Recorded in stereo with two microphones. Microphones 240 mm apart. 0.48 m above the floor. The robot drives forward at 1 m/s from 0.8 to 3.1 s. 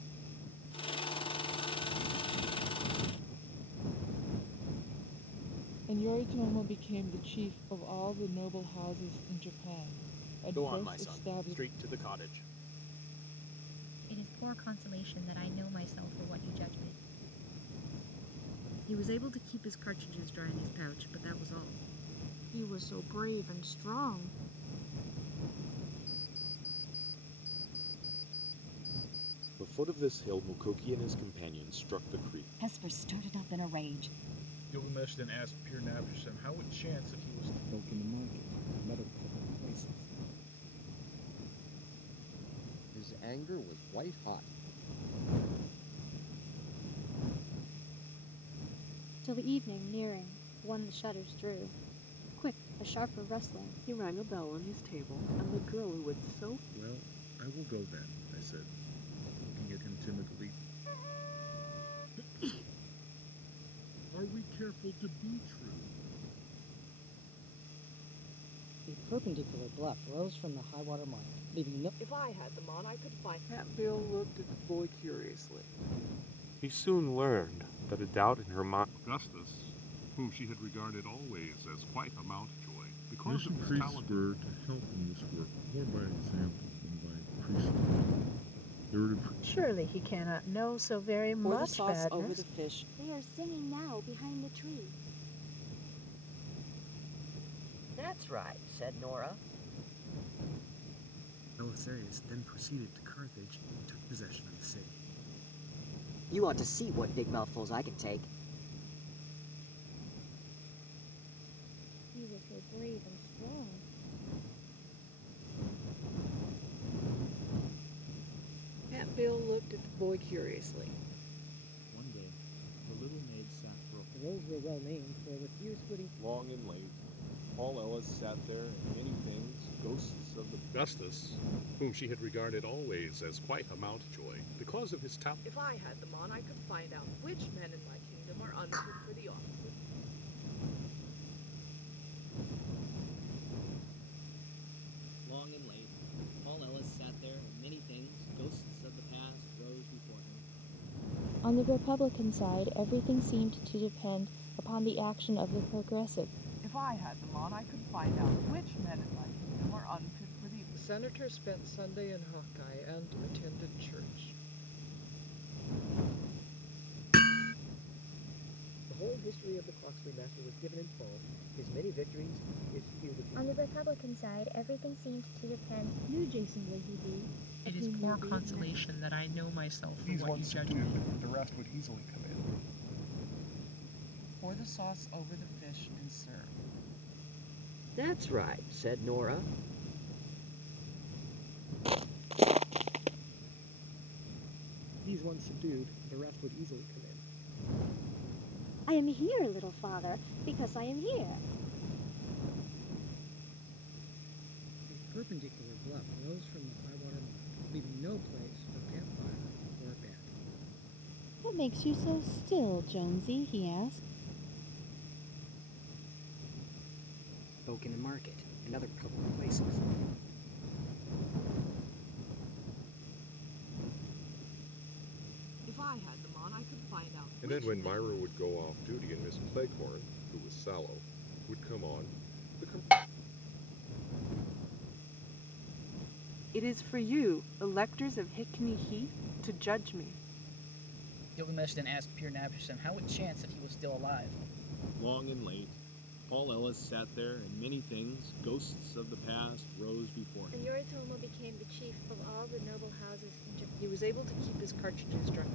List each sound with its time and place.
5.9 s a woman speaking: 25° left (ahead or behind)
10.6 s a man speaking: 15° left (ahead or behind)
14.1 s a woman speaking: 75° left (ahead or behind)
18.9 s a woman speaking: 75° left (ahead or behind)
22.5 s a woman speaking: 20° left (ahead or behind)
26.1 s an alarm clock: 55° left (ahead or behind)
29.6 s a man speaking: 25° right (ahead or behind)
32.6 s a woman speaking: 30° right (ahead or behind)
34.7 s a man speaking: 55° left (ahead or behind)
37.7 s a man speaking: 40° right (ahead or behind)
42.9 s a man speaking: 40° left (ahead or behind)
49.2 s a woman speaking: 20° left (ahead or behind)
53.9 s a woman speaking: 5° left (ahead or behind)
56.7 s a man speaking: 45° right (ahead or behind)
60.9 s a trumpet: 30° left (ahead or behind)
62.2 s a sneeze: 5° left (ahead or behind)
64.1 s a man speaking: 75° left (ahead or behind)
68.9 s a man speaking: 25° right (ahead or behind)
72.0 s a woman speaking: 30° left (ahead or behind)
73.5 s a woman speaking: 15° left (ahead or behind)
76.6 s a man speaking: 5° left (ahead or behind)
79.0 s a man speaking: 5° left (ahead or behind)
83.2 s a man speaking: 70° right (ahead or behind)
89.4 s a woman speaking: 10° left (ahead or behind)
91.4 s a woman speaking: 25° right (ahead or behind)
93.0 s a woman speaking: 15° right (ahead or behind)
98.0 s a woman speaking: 5° right (ahead or behind)
101.6 s a man speaking: 65° right (ahead or behind)
106.3 s a man speaking: 15° left (ahead or behind)
112.1 s a woman speaking: 35° left (ahead or behind)
118.9 s a woman speaking: 40° right (ahead or behind)
121.9 s a man speaking: 70° left (ahead or behind)
124.1 s a man speaking: 5° left (ahead or behind)
126.2 s a man speaking: 25° right (ahead or behind)
130.7 s a man speaking: 45° left (ahead or behind)
135.4 s a woman speaking: 50° left (ahead or behind)
138.7 s a clap: 85° left
145.2 s a man speaking: 70° left (ahead or behind)
151.4 s a woman speaking: 15° left (ahead or behind)
156.6 s a woman speaking: centre (ahead or behind)
160.7 s a woman speaking: 55° left (ahead or behind)
167.1 s hammering: 40° right (ahead or behind)
168.9 s a man speaking: 45° left (ahead or behind)
173.3 s a woman speaking: 50° left (ahead or behind)
176.1 s a woman speaking: 50° right (ahead or behind)
177.7 s a woman speaking: 70° left (ahead or behind)
180.1 s a man speaking: 35° left (ahead or behind)
184.4 s a woman speaking: 40° left (ahead or behind)
188.0 s a woman speaking: 50° right (ahead or behind)
191.8 s footsteps: 25° right (ahead or behind); by 193.2 s 30° right (ahead or behind)
195.1 s a man speaking: 65° right (ahead or behind)
198.9 s a woman speaking: 25° left (ahead or behind)
204.9 s a man speaking: 50° right (ahead or behind)
211.4 s a woman speaking: 30° left (ahead or behind)
217.7 s a man speaking: 40° left (ahead or behind)
225.7 s a woman speaking: 20° right (ahead or behind)
227.4 s a man speaking: 50° left (ahead or behind)
232.9 s dishes clattering: 5° right (ahead or behind)
236.5 s a woman speaking: 5° left (ahead or behind)
241.4 s a man speaking: 40° right (ahead or behind)
245.0 s a man speaking: 80° left
250.5 s a woman speaking: 50° right (ahead or behind)
253.8 s a woman speaking: 50° left (ahead or behind)